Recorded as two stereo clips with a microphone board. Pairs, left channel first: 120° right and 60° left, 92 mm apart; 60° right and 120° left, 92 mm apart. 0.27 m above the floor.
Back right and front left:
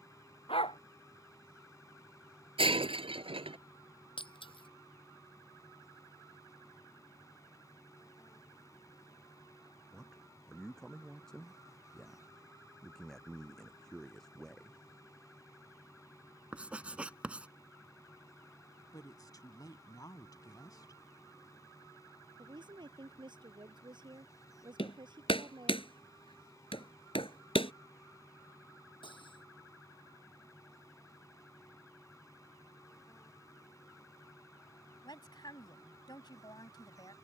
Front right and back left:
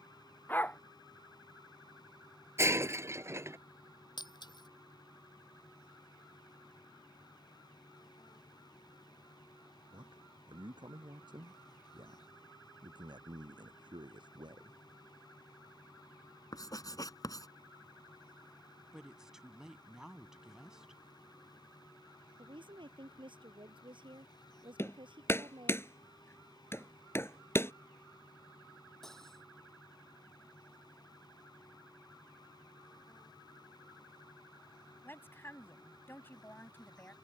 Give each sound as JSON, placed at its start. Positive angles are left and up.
{"t": 0.5, "sound": "a dog barking", "azimuth_deg": -130}
{"t": 2.6, "sound": "breaking glass", "azimuth_deg": 60}
{"t": 4.2, "sound": "breaking glass", "azimuth_deg": -100}
{"t": 9.9, "sound": "a man speaking", "azimuth_deg": 155}
{"t": 16.5, "sound": "writing", "azimuth_deg": -15}
{"t": 18.9, "sound": "a woman speaking", "azimuth_deg": -155}
{"t": 22.4, "sound": "a woman speaking", "azimuth_deg": 95}
{"t": 24.8, "sound": "hammering", "azimuth_deg": -120}
{"t": 29.0, "sound": "cutlery clinking", "azimuth_deg": -145}
{"t": 35.0, "sound": "a woman speaking", "azimuth_deg": -120}